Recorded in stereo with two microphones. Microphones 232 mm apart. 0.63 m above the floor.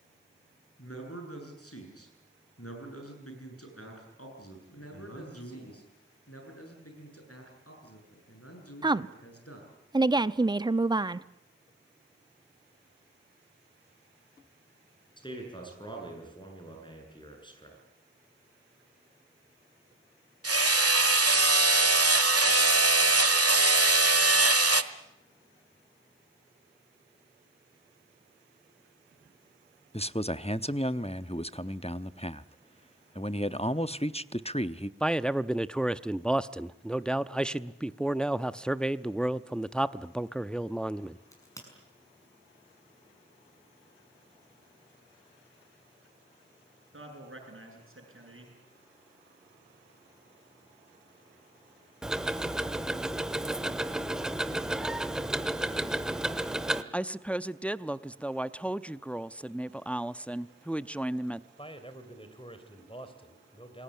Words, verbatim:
Never does it cease. Never does it begin to act oppositely. Never does it cease. Never does it begin to act oppositely and undo what it has done. And again, he made her move on. Stated thus broadly, the formula may appear abstract. This was a handsome young man who was coming down the path, and when he had almost reached the tree, he... If I had ever been a tourist in Boston, no doubt I should before now have surveyed the world from the top of the Bunker Hill Monument. God will recognize it, said Kennedy. I suppose it did look as though I told you, girls, said Mabel Allison, who had joined them at... If I had ever been a tourist in Boston, no doubt...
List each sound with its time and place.
0.8 s a man speaking: 80° left, 8 m
4.7 s a man speaking: 80° left, 8 m
8.8 s a woman speaking: 20° right (ahead or behind), 0.5 m
15.2 s a man speaking: 20° left (ahead or behind), 7.5 m
20.4 s hammering: 85° right, 1.3 m
29.9 s a man speaking: 25° left (ahead or behind), 0.7 m
35.0 s a man speaking: 5° left (ahead or behind), 0.7 m
41.3 s a crack: 15° left (ahead or behind), 6.5 m
46.9 s a man speaking: 60° right (ahead or behind), 7.5 m
52.0 s ticking: centre (ahead or behind), 1.2 m
56.9 s a woman speaking: 5° left (ahead or behind), 0.6 m
61.6 s a man speaking: 25° left (ahead or behind), 3 m